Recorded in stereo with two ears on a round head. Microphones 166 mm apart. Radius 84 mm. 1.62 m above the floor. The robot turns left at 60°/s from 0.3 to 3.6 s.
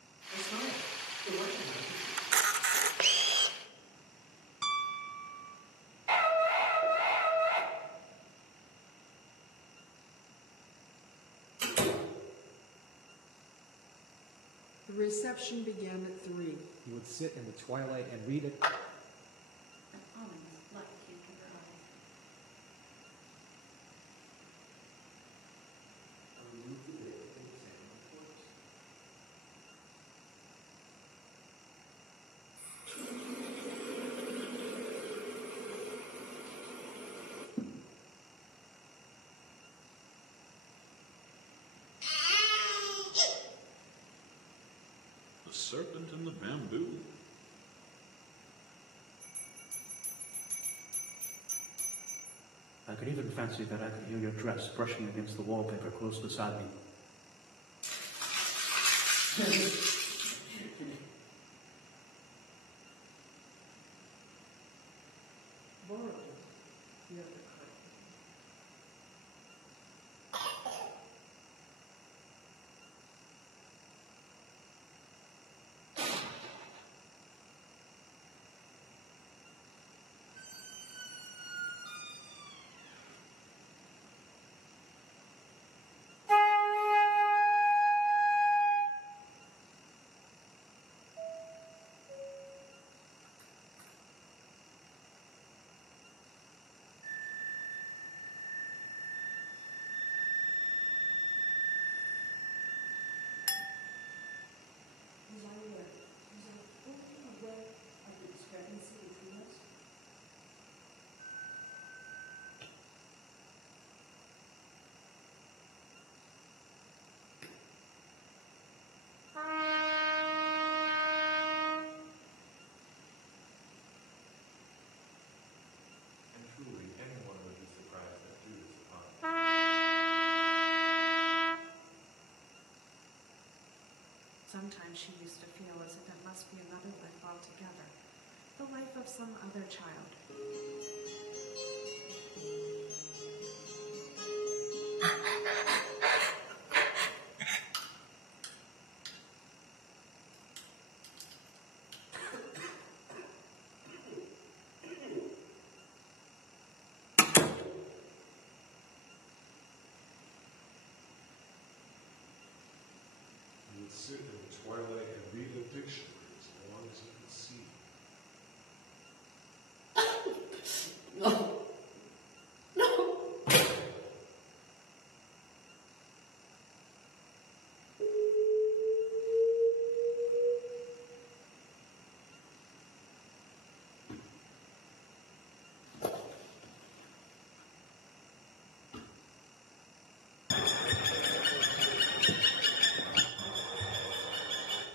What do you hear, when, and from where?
0.3 s a man speaking: 25° left, 7 m; by 2.1 s 80° right, 7 m
2.2 s a camera shutter: 80° right, 0.5 m; by 3.6 s 165° right, 0.5 m
4.6 s a piano: 5° right (ahead or behind), 0.7 m
6.1 s a scream: 20° right (ahead or behind), 6 m
11.6 s a door slam: 50° right (ahead or behind), 5.5 m
14.9 s a woman speaking: 55° left (ahead or behind), 0.9 m
16.9 s a man speaking: 40° right (ahead or behind), 0.7 m
18.6 s a clap: 55° left (ahead or behind), 2 m
19.9 s a woman speaking: 50° right (ahead or behind), 3 m
26.4 s a man speaking: 65° right (ahead or behind), 4 m
32.6 s a running tap: 5° right (ahead or behind), 1.5 m
37.6 s a thud: 20° left (ahead or behind), 1.0 m
42.0 s a baby crying: 30° left (ahead or behind), 2.5 m
45.5 s a man speaking: 70° right (ahead or behind), 1.1 m
49.2 s a bell: 25° right (ahead or behind), 7 m
52.9 s a man speaking: 10° right (ahead or behind), 1.7 m
57.8 s crumpling: 10° left (ahead or behind), 4.5 m
59.3 s laughter: 30° left (ahead or behind), 2.5 m
65.8 s a woman speaking: 40° right (ahead or behind), 2 m
70.3 s a cough: 75° right (ahead or behind), 0.7 m
76.0 s an explosion: 30° right (ahead or behind), 1.4 m
80.3 s a squeak: 30° right (ahead or behind), 3.5 m
86.3 s a flute: centre (ahead or behind), 0.9 m
91.2 s a chime: 15° right (ahead or behind), 2.5 m
97.0 s a flute: 35° right (ahead or behind), 1.3 m
103.5 s a clink: 15° left (ahead or behind), 0.6 m
105.3 s a woman speaking: 20° right (ahead or behind), 3.5 m
111.2 s a flute: 35° right (ahead or behind), 6.5 m
112.6 s tapping: 5° right (ahead or behind), 3 m
119.3 s a trumpet: 20° right (ahead or behind), 1.6 m
126.3 s a man speaking: 35° right (ahead or behind), 3 m
129.2 s a trumpet: 5° left (ahead or behind), 0.6 m
134.5 s a woman speaking: 70° right (ahead or behind), 1.7 m
140.3 s a guitar: 30° left (ahead or behind), 2.5 m
145.0 s breathing: 65° right (ahead or behind), 0.9 m
147.7 s a crack: 65° right (ahead or behind), 3.5 m
152.1 s a cough: 45° right (ahead or behind), 4 m
157.2 s a door slam: 10° left (ahead or behind), 0.6 m
163.7 s a man speaking: 25° right (ahead or behind), 6 m
170.0 s crying: 25° right (ahead or behind), 2.5 m
173.5 s a door slam: 45° left (ahead or behind), 1.7 m
178.0 s an alarm: 20° right (ahead or behind), 6 m
184.1 s a thud: 35° left (ahead or behind), 2.5 m
190.5 s a bird: 50° left (ahead or behind), 0.6 m
193.4 s a bird: 30° right (ahead or behind), 3.5 m